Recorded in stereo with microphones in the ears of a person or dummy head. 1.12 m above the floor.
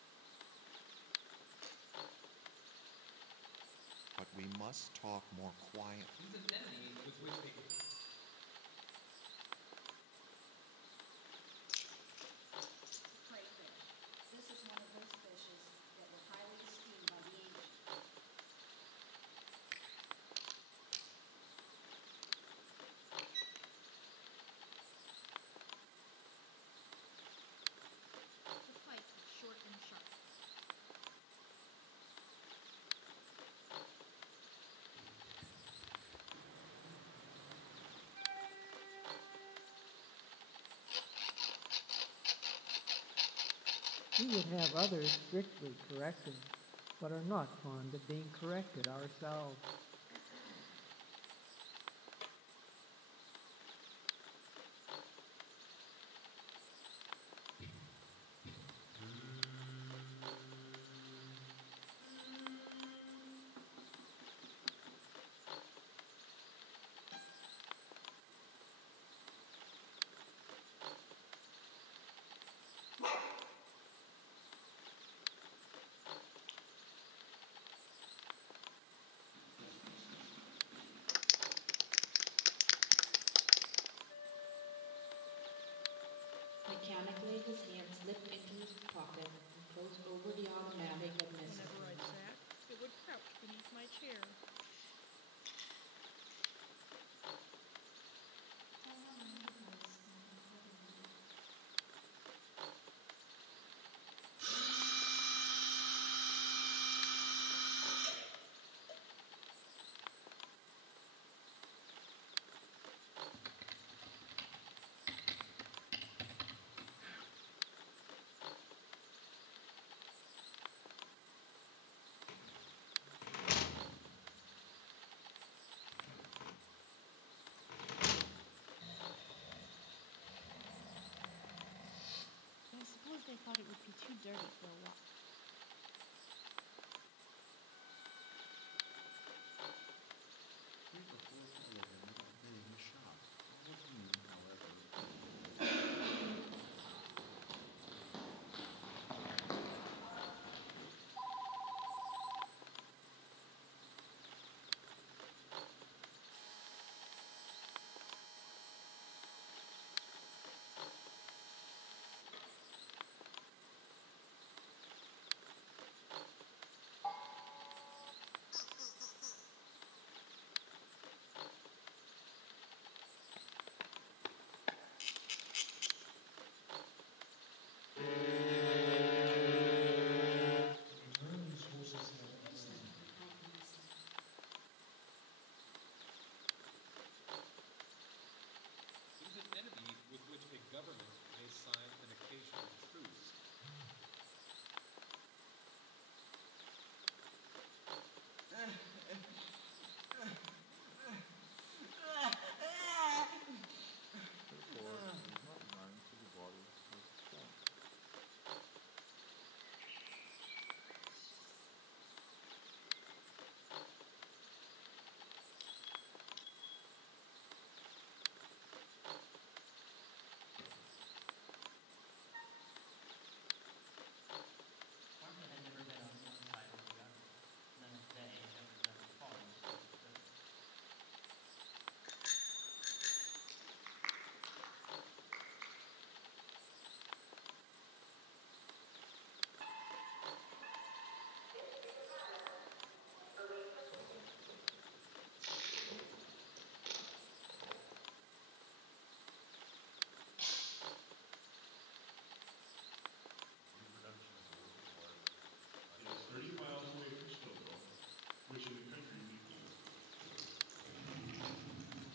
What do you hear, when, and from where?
1.6 s a camera shutter: 15° right (ahead or behind), 1.6 m
4.2 s a man speaking: 40° right (ahead or behind), 0.5 m
6.2 s a man speaking: 70° left (ahead or behind), 6 m
7.7 s a bicycle bell: 60° right (ahead or behind), 5 m
11.7 s keys jangling: 85° left, 2.5 m
13.1 s a woman speaking: 80° right, 2.5 m
19.7 s a crack: 75° right (ahead or behind), 1.9 m
23.3 s a violin: 50° right (ahead or behind), 2 m
28.7 s a woman speaking: 75° left (ahead or behind), 1.6 m
35.0 s writing: 5° right (ahead or behind), 1.7 m
36.3 s footsteps: 65° right (ahead or behind), 8 m
38.1 s a flute: 30° right (ahead or behind), 9.5 m
40.9 s an alarm clock: 50° left (ahead or behind), 1.0 m
44.2 s a man speaking: 5° left (ahead or behind), 0.7 m
50.1 s throat clearing: 5° left (ahead or behind), 9 m
52.2 s a snare drum: 35° left (ahead or behind), 1.0 m
57.6 s a thud: 35° left (ahead or behind), 6 m
59.0 s singing: 85° left, 4.5 m
63.6 s knocking: 85° right, 1.9 m
67.1 s a guitar: 70° left (ahead or behind), 2.5 m
73.0 s a dog barking: 75° left (ahead or behind), 6.5 m
76.4 s a splash: 35° left (ahead or behind), 1.0 m
79.3 s dishes clattering: 35° right (ahead or behind), 8.5 m
81.1 s a clap: 60° left (ahead or behind), 0.6 m
84.1 s a flute: 45° left (ahead or behind), 3.5 m
86.7 s a woman speaking: 65° right (ahead or behind), 2.5 m
91.5 s a woman speaking: 40° left (ahead or behind), 0.5 m
94.6 s chewing: 60° left (ahead or behind), 9 m
98.8 s a woman speaking: 75° left (ahead or behind), 8 m
104.4 s a drill: 80° right, 7.5 m
108.9 s a cowbell: 15° left (ahead or behind), 0.6 m
113.3 s typing on a keyboard: 20° right (ahead or behind), 1.7 m
117.0 s whispering: 10° right (ahead or behind), 1.7 m
122.3 s a rattle: 45° left (ahead or behind), 0.5 m
128.8 s snoring: 30° left (ahead or behind), 2.5 m
132.7 s a woman speaking: 40° left (ahead or behind), 0.7 m
137.7 s a trumpet: 40° left (ahead or behind), 1.2 m
140.9 s a man speaking: 70° left (ahead or behind), 1.7 m
145.0 s a cough: 40° right (ahead or behind), 9 m
146.5 s running footsteps: 35° right (ahead or behind), 1.9 m; by 150.9 s 25° left (ahead or behind), 3 m
151.0 s a phone ringing: 10° right (ahead or behind), 0.6 m
156.3 s a buzzer: 50° right (ahead or behind), 3 m
162.3 s a snare drum: 40° left (ahead or behind), 3.5 m
167.0 s a bell: 5° left (ahead or behind), 1.0 m
168.5 s laughter: 40° left (ahead or behind), 1.8 m
173.4 s tapping: 35° left (ahead or behind), 0.9 m
175.0 s a camera shutter: 30° left (ahead or behind), 0.9 m
178.0 s a violin: 30° left (ahead or behind), 0.5 m
180.8 s a man speaking: 40° left (ahead or behind), 6 m
182.3 s a woman speaking: 45° left (ahead or behind), 4.5 m
189.2 s a man speaking: 40° right (ahead or behind), 2.5 m
193.6 s a phone buzzing: 5° right (ahead or behind), 0.7 m
198.5 s crying: 35° right (ahead or behind), 1.5 m
204.5 s a man speaking: 10° left (ahead or behind), 1.4 m
209.6 s a bird: 10° left (ahead or behind), 9.5 m
215.6 s a squeak: 45° left (ahead or behind), 2 m
220.6 s a cupboard door: 55° left (ahead or behind), 5.5 m
222.3 s a flute: 25° right (ahead or behind), 3 m
225.2 s a man speaking: 5° right (ahead or behind), 6 m
232.0 s a bicycle bell: 80° left, 3 m
233.5 s a clap: 15° right (ahead or behind), 6 m
239.6 s a fire alarm: 45° right (ahead or behind), 5.5 m
243.9 s a splash: 55° right (ahead or behind), 4.5 m
250.4 s breaking glass: 10° left (ahead or behind), 7.5 m
253.6 s a man speaking: 20° right (ahead or behind), 6.5 m
256.0 s a man speaking: 30° right (ahead or behind), 8 m
259.4 s dripping: 40° right (ahead or behind), 7 m